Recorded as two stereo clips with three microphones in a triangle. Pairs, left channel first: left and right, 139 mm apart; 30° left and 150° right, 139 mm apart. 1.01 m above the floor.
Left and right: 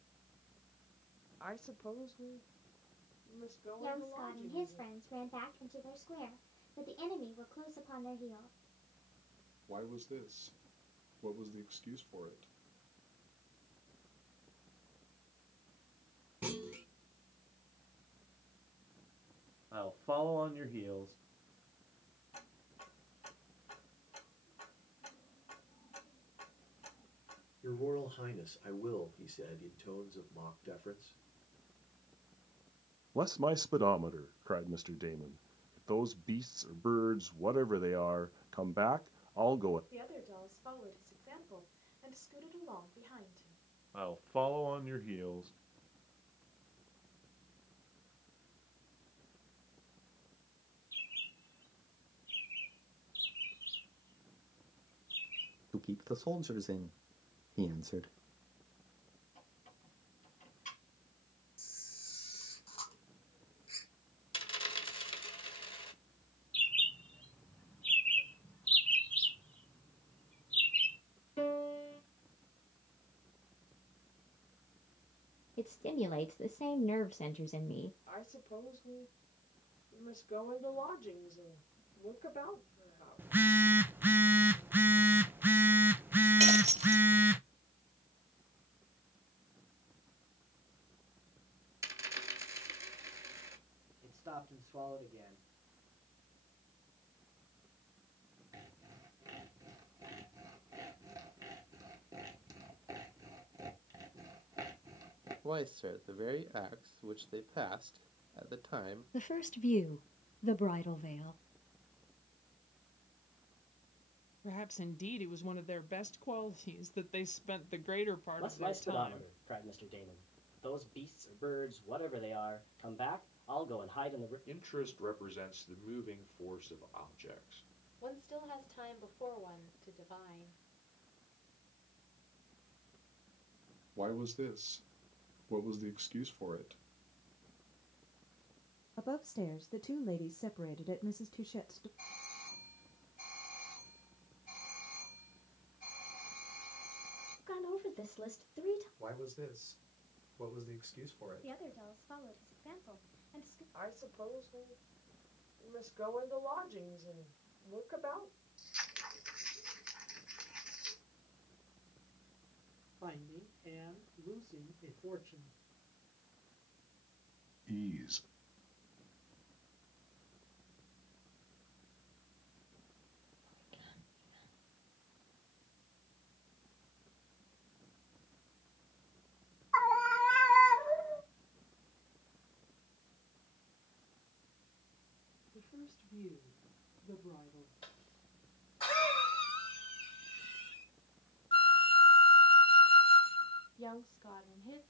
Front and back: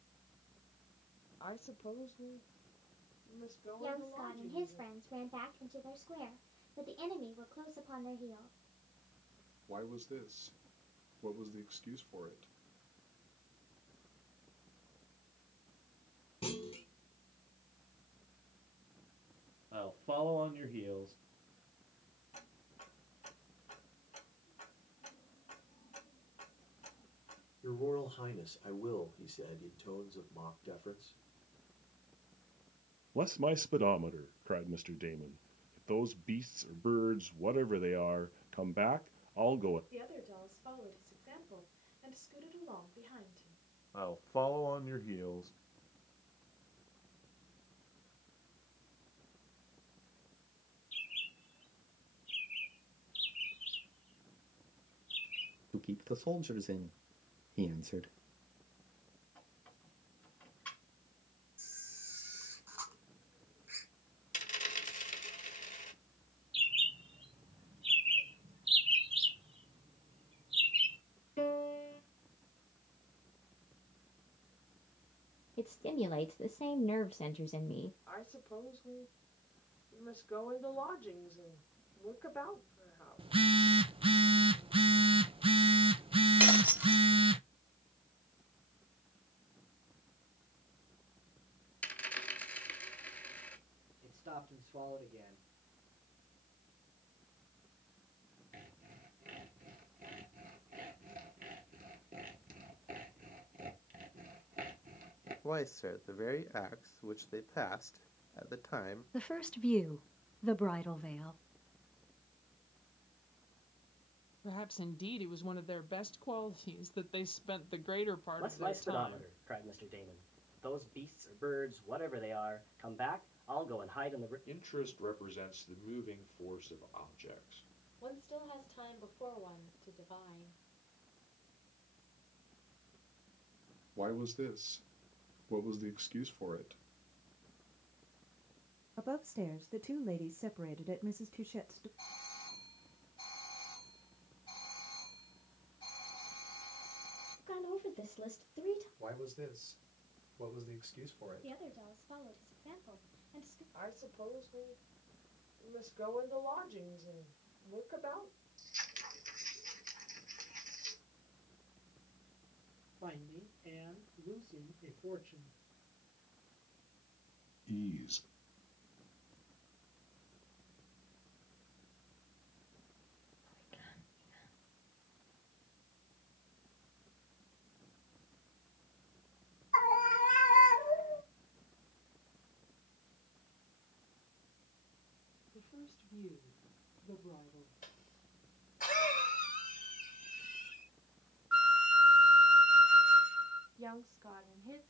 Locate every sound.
1.4 s a woman speaking: 10° right, 0.8 m; by 4.8 s 60° left, 3.5 m
3.8 s a woman speaking: 155° left, 2.5 m
9.7 s a man speaking: 120° right, 1.3 m
16.4 s a clunk: 15° right, 1.2 m
19.7 s a man speaking: 160° right, 1.5 m
22.3 s ticking: 55° left, 2 m
27.6 s a man speaking: 75° left, 3.5 m
33.1 s a man speaking: 150° right, 0.6 m
39.9 s a woman speaking: 160° right, 4 m
43.9 s a man speaking: 15° right, 1.0 m
50.9 s a bird: 25° left, 0.7 m
55.7 s a man speaking: 150° right, 1.1 m
59.4 s a squeak: 110° left, 2.5 m
61.6 s a camera shutter: 135° left, 3 m
64.3 s a dropped coin: 45° left, 1.3 m
66.5 s a bird: 170° left, 2 m
71.4 s a piano: 55° left, 3.5 m
75.6 s a woman speaking: 65° left, 0.7 m
78.1 s a woman speaking: 105° left, 2.5 m
83.2 s a phone buzzing: 160° right, 0.5 m
86.4 s breaking glass: 75° right, 0.8 m
91.8 s a dropped coin: 40° right, 1.1 m
94.0 s a man speaking: 160° right, 3 m
98.5 s sawing: 155° right, 1.9 m
105.4 s a man speaking: 40° right, 0.7 m
109.1 s a woman speaking: 110° left, 0.8 m
114.4 s a woman speaking: 75° left, 0.6 m
118.4 s a man speaking: 135° left, 2.5 m
124.5 s a man speaking: 60° left, 2.0 m
128.0 s a woman speaking: 80° left, 4 m
134.0 s a man speaking: 125° right, 1.3 m
139.0 s a woman speaking: 140° left, 0.7 m
142.0 s a doorbell: 80° left, 4.5 m
147.5 s a woman speaking: 55° left, 2.5 m
149.0 s a man speaking: 165° right, 3 m
151.4 s a woman speaking: 170° left, 2 m
153.7 s a woman speaking: 160° right, 4.5 m
158.6 s scissors: 175° right, 1.4 m
163.0 s a woman speaking: 155° right, 2.5 m
167.7 s a man speaking: 5° right, 1.4 m
173.5 s whispering: 45° right, 0.8 m
179.7 s a scream: 10° left, 0.7 m
185.5 s a woman speaking: 70° left, 3.5 m
187.8 s a cough: 40° left, 3.5 m
191.5 s a flute: 130° left, 0.6 m
193.8 s a woman speaking: 150° left, 1.7 m